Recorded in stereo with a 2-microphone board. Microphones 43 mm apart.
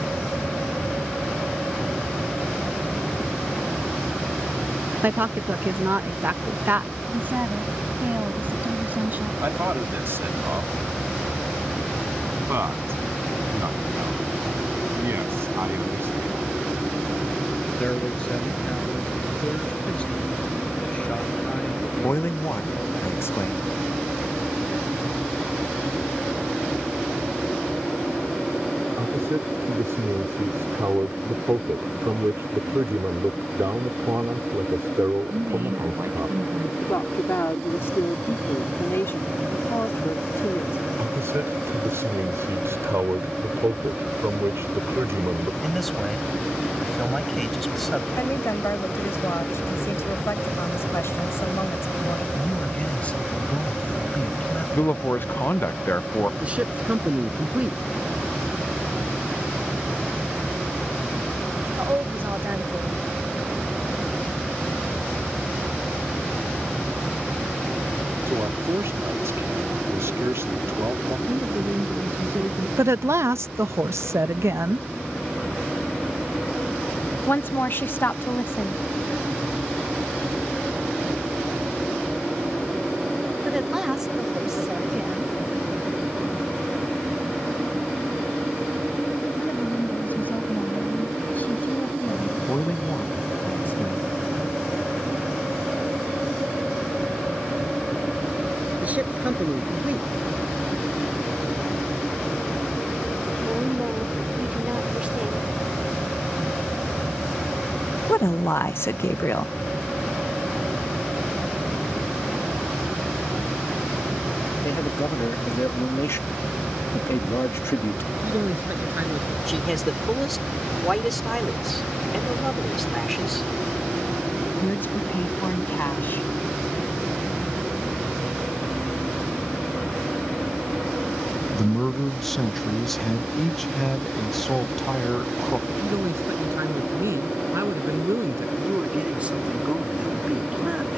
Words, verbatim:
My pocketbook is not exactly fat. You said it. Failed is essential. I thought of this set off. But, nothing else. Yes, I understand. There were seven hours of clear crystal that shot by. Boiling water, I exclaimed. Opposite to the ceiling sheets towered the pulpit, from which the clergyman looked down upon us like a sparrow from a housetop. Doctor bowed with a still deeper inclination, and paused for tears. Opposite to the ceiling sheets towered the pulpit, from which the clergyman looked. In this way, I fill my cages with subjects. Henry Dunbar looked at his watch and seemed to reflect upon this question some moments before. You are getting something going. Be careful. Villefort's conduct, therefore. The ship's company complete. The old was all done for. So our first night's camp was scarcely twelve miles. One of the windows was open. But at last the horse said again. Once more she stopped to listen. But at last the horse said again. One of the windows was open already. She threw up the other. Boiling water, I exclaimed. The ship's company complete. No, no, you do not understand. What a lie, said Gabriel. They have a governor of their own nation, who paid large tribute. She's only spent her time with me. She has the fullest, whitest eyelids, and the loveliest lashes. Goods were paid for in cash. The murdered sentries had each had a saltire crook. If you'd only spent your time with me, I would have been willing to. You are getting something going that will be a planet.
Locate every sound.
5.0 s a woman speaking: 45° right (ahead or behind)
7.1 s a woman speaking: 40° right (ahead or behind)
9.4 s a man speaking: 60° right (ahead or behind)
12.5 s a man speaking: 60° right (ahead or behind)
17.8 s a man speaking: 30° left (ahead or behind)
22.0 s a man speaking: 65° left (ahead or behind)
29.0 s a man speaking: 75° right (ahead or behind)
35.3 s a woman speaking: 70° right (ahead or behind)
36.8 s a woman speaking: 70° left (ahead or behind)
41.0 s a man speaking: 75° right (ahead or behind)
45.6 s a man speaking: centre (ahead or behind)
48.2 s a woman speaking: 65° left (ahead or behind)
52.4 s a man speaking: 35° left (ahead or behind)
54.8 s a man speaking: 50° left (ahead or behind)
56.4 s a man speaking: 25° right (ahead or behind)
61.8 s a woman speaking: 50° right (ahead or behind)
68.3 s a man speaking: 75° right (ahead or behind)
71.3 s a woman speaking: 55° right (ahead or behind)
72.8 s a woman speaking: 80° right
77.3 s a woman speaking: 50° left (ahead or behind)
83.4 s a woman speaking: 10° right (ahead or behind)
89.4 s a woman speaking: 40° left (ahead or behind)
92.5 s a man speaking: 40° left (ahead or behind)
98.8 s a man speaking: 30° right (ahead or behind)
103.4 s a woman speaking: 30° right (ahead or behind)
108.1 s a woman speaking: 65° left (ahead or behind)
114.6 s a man speaking: 75° left (ahead or behind)
118.1 s a man speaking: 50° right (ahead or behind)
119.5 s a man speaking: 5° left (ahead or behind)
124.6 s a woman speaking: 45° left (ahead or behind)
131.5 s a man speaking: 5° left (ahead or behind)
135.7 s a man speaking: 90° right
138.6 s a man speaking: 25° right (ahead or behind)